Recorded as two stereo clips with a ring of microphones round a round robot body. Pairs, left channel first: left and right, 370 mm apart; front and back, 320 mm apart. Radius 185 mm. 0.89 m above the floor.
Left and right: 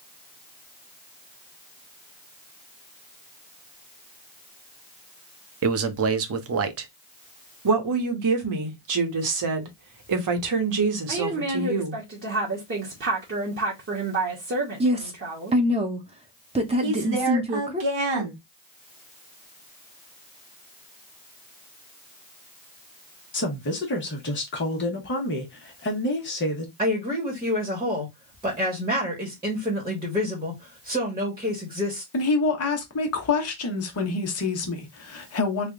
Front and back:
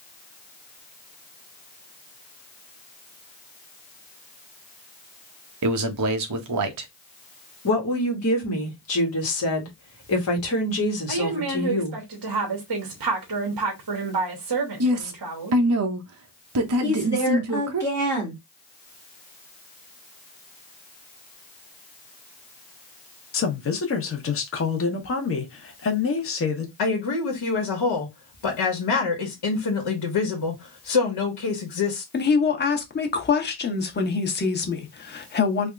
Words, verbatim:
It was ablaze with light. "What will you give me," Judas said, "if I turn Jesus over to you?" I am a man who expected to have his things packed or unpacked for him by a servant yes, when he traveled. I know, but that He's didn't there seem to occur. Again. "Some visitors have just called in upon me, and they say that I agree with you as a whole, but as matter is infinitely divisible, so no case exists." "And he will ask me questions when he sees me. He'll want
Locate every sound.
5.6 s a man speaking: 140° right, 0.7 m
7.7 s a woman speaking: 50° right, 1.2 m
11.1 s a woman speaking: 150° right, 1.0 m
14.8 s a woman speaking: 160° right, 0.6 m
16.8 s a woman speaking: 80° right, 2.0 m
23.3 s a woman speaking: 35° left, 1.2 m
26.8 s a woman speaking: 15° right, 1.3 m
32.1 s a woman speaking: 50° left, 1.1 m